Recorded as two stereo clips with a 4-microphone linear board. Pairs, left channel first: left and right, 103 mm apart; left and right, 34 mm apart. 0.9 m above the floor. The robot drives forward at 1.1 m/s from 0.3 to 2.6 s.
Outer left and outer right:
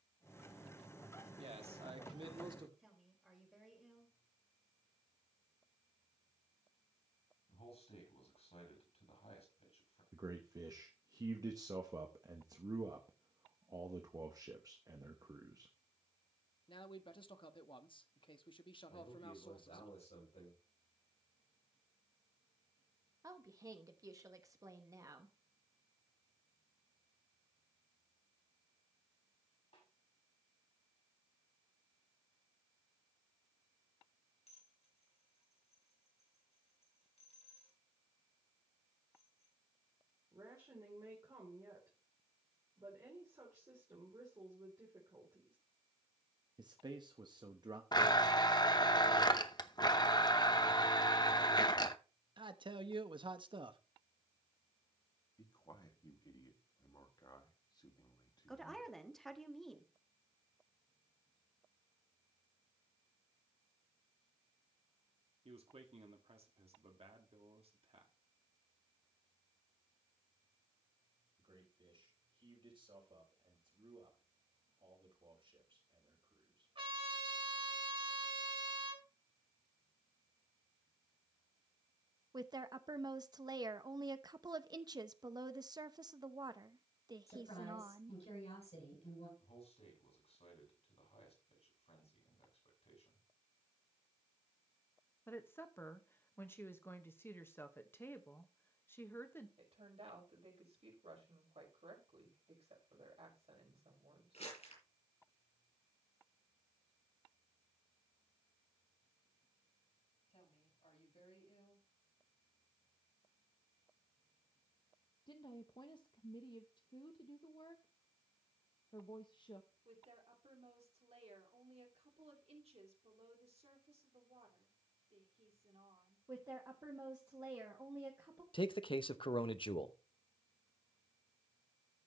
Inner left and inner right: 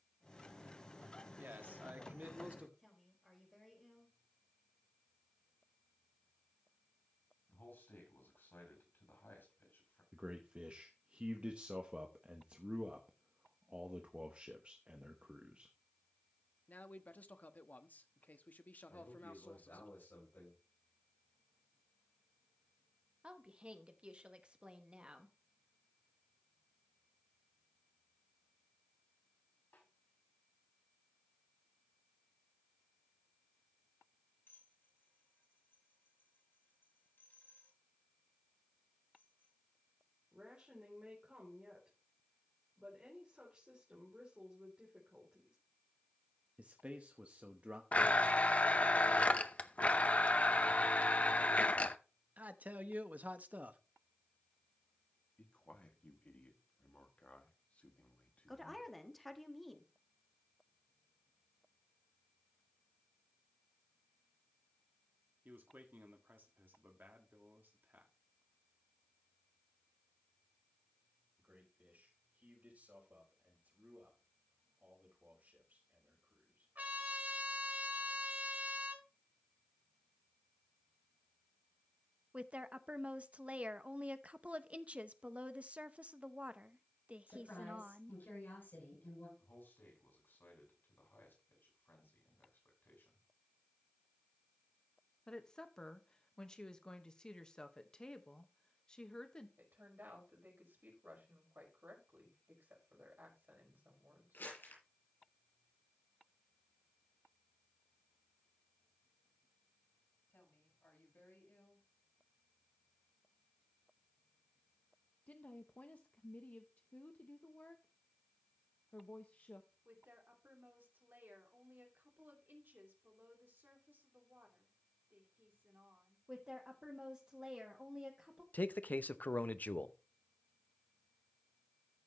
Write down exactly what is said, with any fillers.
Yes, I commit most of. Tell me, are you very ill? The whole state was excited to the highest pitch of frenzy. The great fish heaved itself up and threw up all the twelve ships and their crews. Now we'd better stock up at once, in case we should be shut I off from our sources. Down with something. I'll be hanged if you shall explain now. Rationing may come yet, but any such system bristles with difficulties. His face was so dry. I tell you, it was hot stuff. Be quiet, you idiot, remarked Guy, soothingly to Go to him. Ireland? How do you mean? He was quaking on the precipice of a bad billows attack. The great fish heaved itself up and threw up all the twelve ships and their crews. With their uppermost layer only a couple of inches below the surface of the water, they hasten on. And curiosity and what the whole state was excited to the highest pitch of frenzy and expectation. But at supper, when she was going to seat herself at table, she heard that it turned out that they could speak Russian quite correctly, except for their accent in some words. Tell me, are you very ill? Didn't I appoint us a committee of two to do the work? Her voice shook. With their uppermost layer only a couple of inches below the surface of the water, they hasten on. With their uppermost layer only a couple... Take the case of Corona Jewel.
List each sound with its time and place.
1.4 s a man speaking: 75° right (ahead or behind), 1.6 m; by 2.7 s 45° right (ahead or behind), 2 m
2.8 s a woman speaking: centre (ahead or behind), 4 m
7.5 s a man speaking: 80° left, 7 m
10.1 s a man speaking: 35° right (ahead or behind), 1.0 m
16.7 s a man speaking: 55° left (ahead or behind), 1.0 m
18.9 s a man speaking: 80° left, 5.5 m
23.2 s a woman speaking: 35° right (ahead or behind), 1.5 m
29.7 s a snare drum: 70° left (ahead or behind), 5.5 m
34.5 s dishes clattering: 80° left, 4.5 m
40.3 s a woman speaking: 35° right (ahead or behind), 3 m
46.6 s a man speaking: 45° right (ahead or behind), 0.9 m
47.9 s a blender: 40° left (ahead or behind), 0.7 m
52.4 s a man speaking: 50° right (ahead or behind), 0.8 m
55.4 s a man speaking: 40° left (ahead or behind), 1.8 m
58.5 s a woman speaking: 5° left (ahead or behind), 1.5 m
65.5 s a man speaking: 70° right (ahead or behind), 1.5 m
71.4 s a man speaking: 55° right (ahead or behind), 5.5 m
76.8 s a trumpet: 55° right (ahead or behind), 4.5 m
82.3 s a woman speaking: 40° right (ahead or behind), 0.7 m
87.3 s a woman speaking: 85° left, 8.5 m
89.4 s a man speaking: 85° left, 5.5 m
95.3 s a woman speaking: 20° left (ahead or behind), 1.1 m
99.6 s a woman speaking: 80° right, 4.5 m
104.3 s crumpling: 80° left, 6.5 m
110.3 s a woman speaking: 85° left, 4.5 m
115.3 s a woman speaking: 45° left (ahead or behind), 0.7 m
119.8 s a woman speaking: 75° right (ahead or behind), 2.5 m
126.3 s a woman speaking: 35° right (ahead or behind), 1.6 m
128.5 s a man speaking: 55° left (ahead or behind), 0.5 m